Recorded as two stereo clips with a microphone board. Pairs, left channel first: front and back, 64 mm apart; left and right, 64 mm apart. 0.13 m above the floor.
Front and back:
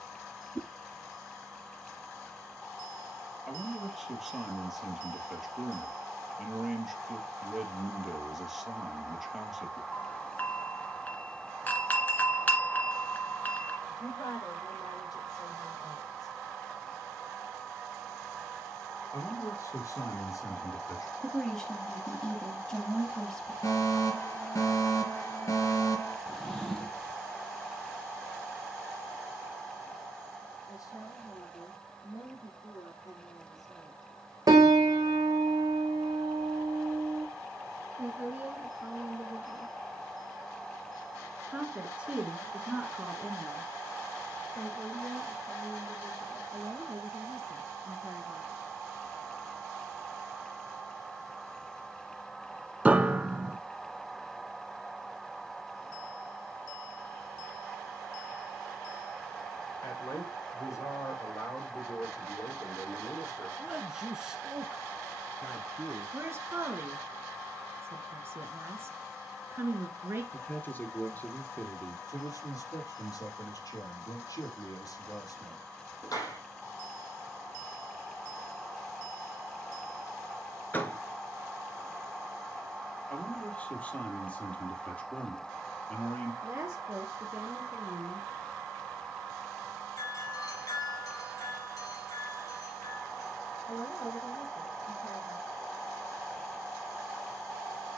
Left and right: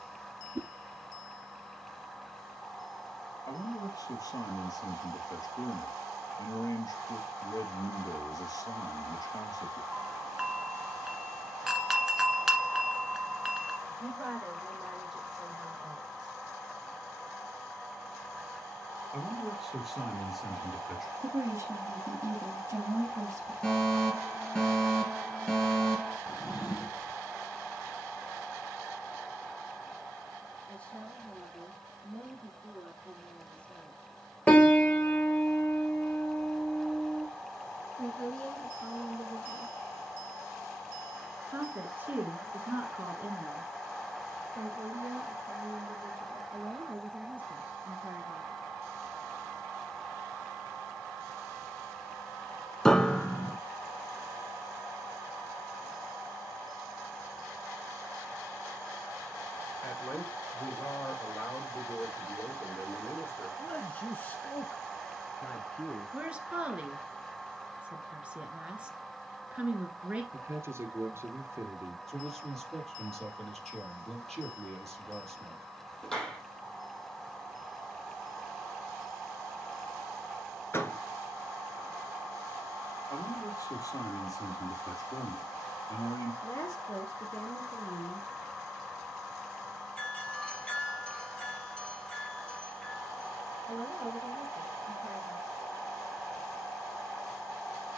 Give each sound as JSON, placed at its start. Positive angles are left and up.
{"t": 0.6, "sound": "a whoosh", "azimuth_deg": -50, "distance_m": 0.7}
{"t": 3.5, "sound": "a man speaking", "azimuth_deg": 95, "distance_m": 2.5}
{"t": 9.9, "sound": "a doorbell", "azimuth_deg": -15, "distance_m": 1.6}
{"t": 13.9, "sound": "a woman speaking", "azimuth_deg": 0, "distance_m": 5.0}
{"t": 19.1, "sound": "a man speaking", "azimuth_deg": -5, "distance_m": 2.5}
{"t": 21.2, "sound": "a woman speaking", "azimuth_deg": -80, "distance_m": 1.8}
{"t": 23.6, "sound": "a fire alarm", "azimuth_deg": 15, "distance_m": 3.5}
{"t": 26.3, "sound": "a drawer", "azimuth_deg": 85, "distance_m": 2.0}
{"t": 30.7, "sound": "a woman speaking", "azimuth_deg": 20, "distance_m": 4.5}
{"t": 34.5, "sound": "a piano", "azimuth_deg": 160, "distance_m": 1.7}
{"t": 38.0, "sound": "a woman speaking", "azimuth_deg": 145, "distance_m": 1.7}
{"t": 41.5, "sound": "a woman speaking", "azimuth_deg": -125, "distance_m": 1.9}
{"t": 44.5, "sound": "a woman speaking", "azimuth_deg": -75, "distance_m": 2.0}
{"t": 46.5, "sound": "a woman speaking", "azimuth_deg": -150, "distance_m": 1.9}
{"t": 52.9, "sound": "a piano", "azimuth_deg": 155, "distance_m": 0.9}
{"t": 59.8, "sound": "a man speaking", "azimuth_deg": 35, "distance_m": 5.0}
{"t": 63.6, "sound": "a man speaking", "azimuth_deg": 115, "distance_m": 1.1}
{"t": 66.1, "sound": "a woman speaking", "azimuth_deg": -155, "distance_m": 2.0}
{"t": 70.3, "sound": "a man speaking", "azimuth_deg": -55, "distance_m": 1.8}
{"t": 72.1, "sound": "a man speaking", "azimuth_deg": 5, "distance_m": 3.5}
{"t": 76.0, "sound": "a clap", "azimuth_deg": 10, "distance_m": 4.0}
{"t": 80.7, "sound": "a door slam", "azimuth_deg": 55, "distance_m": 1.4}
{"t": 83.1, "sound": "a man speaking", "azimuth_deg": 70, "distance_m": 3.5}
{"t": 86.4, "sound": "a woman speaking", "azimuth_deg": 130, "distance_m": 2.0}
{"t": 90.0, "sound": "a doorbell", "azimuth_deg": 15, "distance_m": 4.0}
{"t": 93.7, "sound": "a woman speaking", "azimuth_deg": 10, "distance_m": 3.5}